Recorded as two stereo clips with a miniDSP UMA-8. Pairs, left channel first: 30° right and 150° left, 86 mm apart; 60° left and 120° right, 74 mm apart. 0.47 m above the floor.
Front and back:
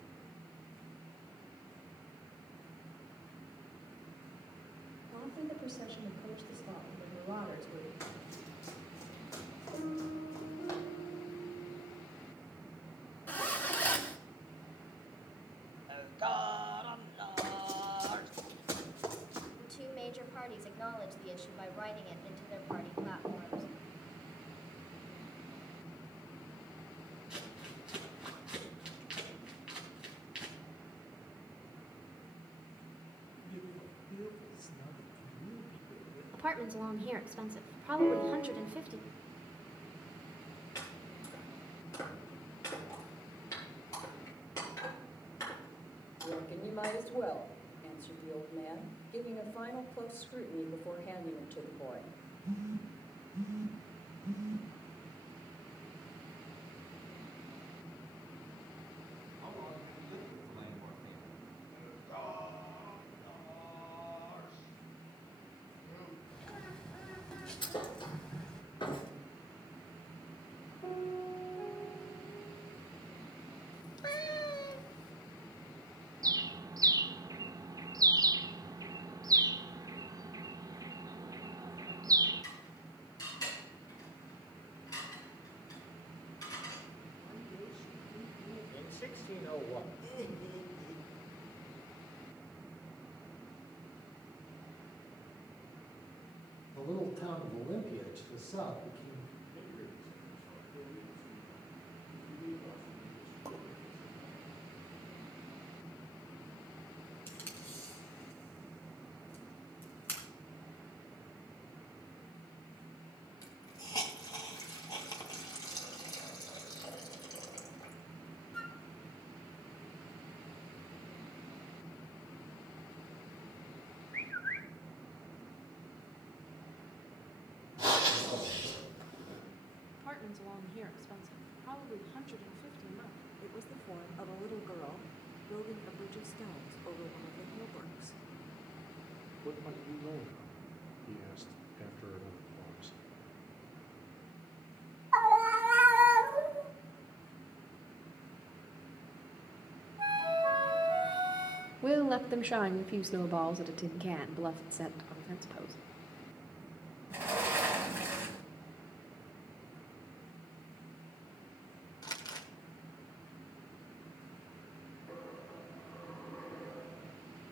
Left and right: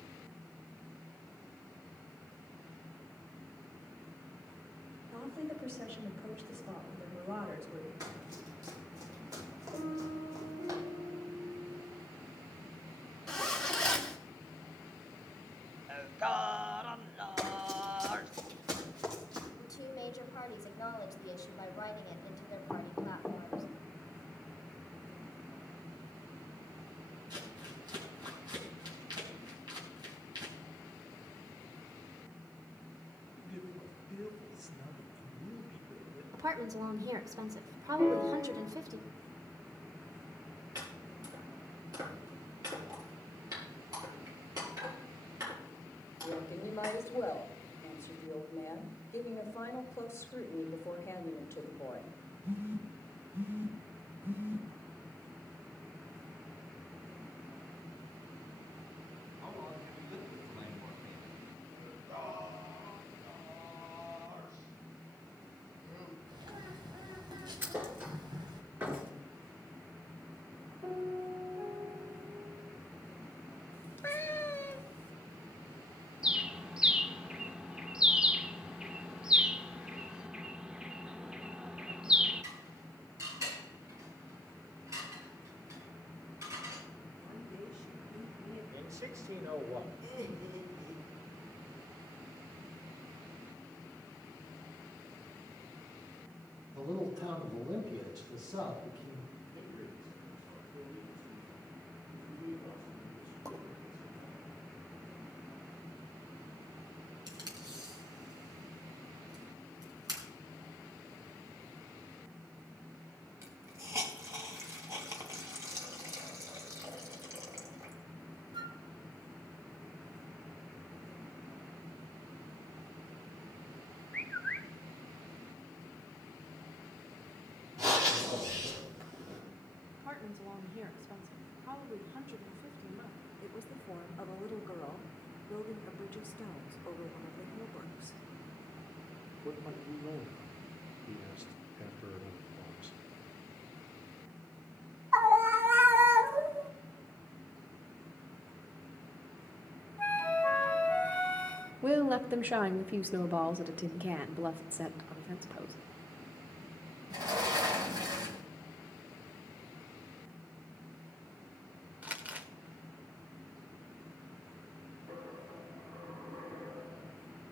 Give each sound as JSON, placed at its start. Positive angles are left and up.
{"t": 5.1, "sound": "a woman speaking", "azimuth_deg": -175, "distance_m": 3.0}
{"t": 8.0, "sound": "running footsteps", "azimuth_deg": -90, "distance_m": 7.0}
{"t": 9.7, "sound": "a piano", "azimuth_deg": -125, "distance_m": 9.0}
{"t": 13.3, "sound": "a zipper", "azimuth_deg": -10, "distance_m": 1.4}
{"t": 15.9, "sound": "singing", "azimuth_deg": 165, "distance_m": 0.6}
{"t": 17.4, "sound": "running footsteps", "azimuth_deg": -155, "distance_m": 6.0}
{"t": 19.6, "sound": "a woman speaking", "azimuth_deg": 50, "distance_m": 1.3}
{"t": 22.7, "sound": "knocking", "azimuth_deg": 155, "distance_m": 1.4}
{"t": 27.3, "sound": "crumpling", "azimuth_deg": -130, "distance_m": 4.0}
{"t": 33.4, "sound": "a man speaking", "azimuth_deg": -40, "distance_m": 2.5}
{"t": 36.3, "sound": "a woman speaking", "azimuth_deg": -140, "distance_m": 1.1}
{"t": 38.0, "sound": "a piano", "azimuth_deg": -90, "distance_m": 5.5}
{"t": 40.8, "sound": "chopping", "azimuth_deg": -85, "distance_m": 6.0}
{"t": 46.2, "sound": "a woman speaking", "azimuth_deg": 25, "distance_m": 1.7}
{"t": 52.4, "sound": "a phone buzzing", "azimuth_deg": -170, "distance_m": 1.3}
{"t": 59.4, "sound": "a man speaking", "azimuth_deg": -170, "distance_m": 4.0}
{"t": 61.7, "sound": "singing", "azimuth_deg": -80, "distance_m": 6.0}
{"t": 66.3, "sound": "a bird", "azimuth_deg": -110, "distance_m": 2.0}
{"t": 67.6, "sound": "a thud", "azimuth_deg": -60, "distance_m": 2.5}
{"t": 70.8, "sound": "a piano", "azimuth_deg": -80, "distance_m": 5.5}
{"t": 73.7, "sound": "a cat meowing", "azimuth_deg": 5, "distance_m": 0.8}
{"t": 76.2, "sound": "a bird", "azimuth_deg": 165, "distance_m": 0.6}
{"t": 82.4, "sound": "dishes clattering", "azimuth_deg": -80, "distance_m": 8.0}
{"t": 87.2, "sound": "a woman speaking", "azimuth_deg": -110, "distance_m": 7.0}
{"t": 88.7, "sound": "a man speaking", "azimuth_deg": -90, "distance_m": 1.5}
{"t": 90.0, "sound": "laughter", "azimuth_deg": -85, "distance_m": 5.5}
{"t": 96.7, "sound": "a man speaking", "azimuth_deg": -90, "distance_m": 4.0}
{"t": 99.5, "sound": "a man speaking", "azimuth_deg": -95, "distance_m": 7.0}
{"t": 103.5, "sound": "a pop", "azimuth_deg": -160, "distance_m": 3.0}
{"t": 107.3, "sound": "tape being pulled", "azimuth_deg": -95, "distance_m": 3.5}
{"t": 113.4, "sound": "a hiss", "azimuth_deg": -70, "distance_m": 2.5}
{"t": 118.5, "sound": "a flute", "azimuth_deg": -115, "distance_m": 0.6}
{"t": 124.1, "sound": "a bird", "azimuth_deg": 5, "distance_m": 0.9}
{"t": 127.8, "sound": "breathing", "azimuth_deg": -160, "distance_m": 5.0}
{"t": 129.9, "sound": "a woman speaking", "azimuth_deg": -120, "distance_m": 1.1}
{"t": 133.4, "sound": "a woman speaking", "azimuth_deg": 15, "distance_m": 0.9}
{"t": 139.4, "sound": "a man speaking", "azimuth_deg": -155, "distance_m": 1.1}
{"t": 145.1, "sound": "a scream", "azimuth_deg": -155, "distance_m": 0.8}
{"t": 150.0, "sound": "a flute", "azimuth_deg": 130, "distance_m": 0.9}
{"t": 151.8, "sound": "a woman speaking", "azimuth_deg": -155, "distance_m": 0.7}
{"t": 157.1, "sound": "a sliding door", "azimuth_deg": -145, "distance_m": 1.7}
{"t": 162.0, "sound": "crumpling", "azimuth_deg": -55, "distance_m": 1.0}
{"t": 165.1, "sound": "a dropped coin", "azimuth_deg": -100, "distance_m": 3.5}